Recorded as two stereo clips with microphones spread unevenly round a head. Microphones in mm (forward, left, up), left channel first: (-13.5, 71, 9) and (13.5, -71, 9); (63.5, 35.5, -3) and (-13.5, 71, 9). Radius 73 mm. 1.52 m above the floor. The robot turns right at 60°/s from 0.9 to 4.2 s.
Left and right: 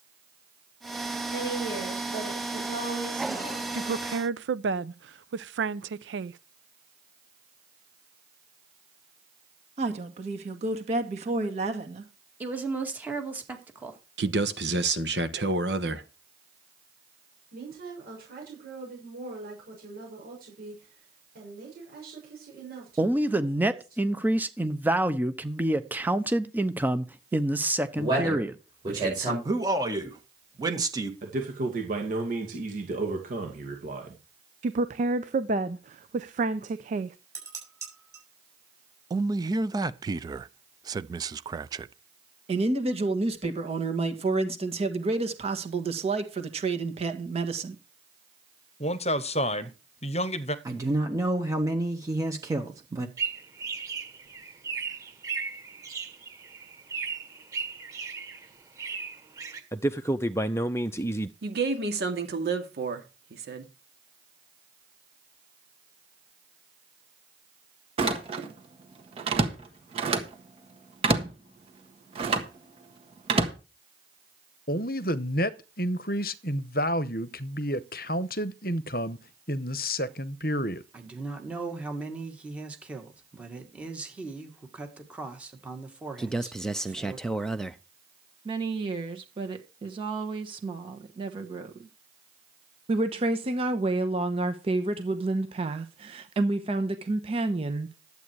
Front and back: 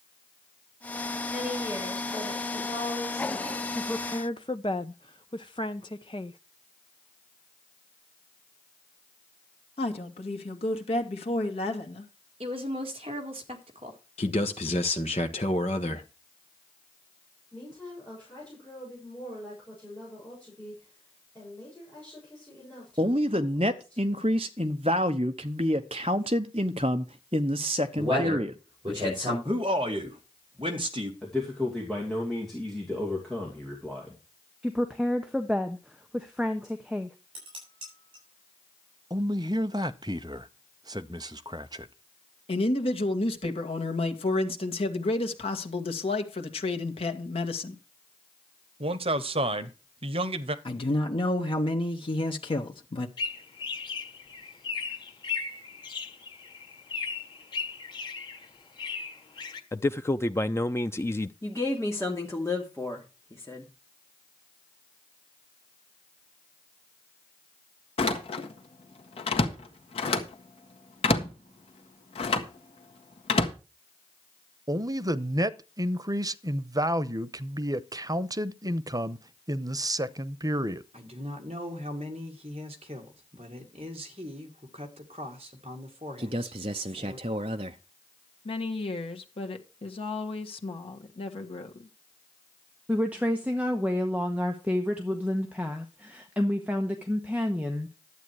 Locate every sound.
1.3 s a woman speaking: 70° left, 7.5 m; by 3.6 s 150° right, 7.5 m
3.7 s a woman speaking: 115° right, 0.7 m; by 6.4 s 85° right, 0.7 m
9.8 s a woman speaking: 30° right, 2 m
12.4 s a woman speaking: 160° right, 2.0 m
14.2 s a man speaking: 65° right, 1.2 m
17.5 s a woman speaking: 110° right, 7 m
23.0 s a man speaking: 160° right, 0.8 m
28.0 s a man speaking: 145° right, 6.5 m
29.4 s a man speaking: 145° right, 2.0 m
31.2 s a man speaking: 115° right, 2.5 m
34.6 s a woman speaking: 120° right, 0.7 m
37.4 s dishes clattering: 150° right, 7.5 m
39.1 s a man speaking: 145° right, 0.6 m
42.5 s a man speaking: 25° right, 1.8 m
48.8 s a man speaking: 150° left, 0.9 m
50.6 s a man speaking: 10° right, 1.1 m
53.2 s a bird: 15° right, 1.6 m
59.7 s a man speaking: 30° left, 0.5 m
61.4 s a woman speaking: 100° right, 2.5 m
68.0 s a door slam: 25° right, 1.5 m
74.7 s a man speaking: 120° left, 0.8 m
80.9 s a man speaking: 160° right, 2 m
86.2 s a man speaking: 175° right, 0.6 m
88.5 s a woman speaking: 20° right, 1.5 m
92.9 s a woman speaking: 130° right, 0.9 m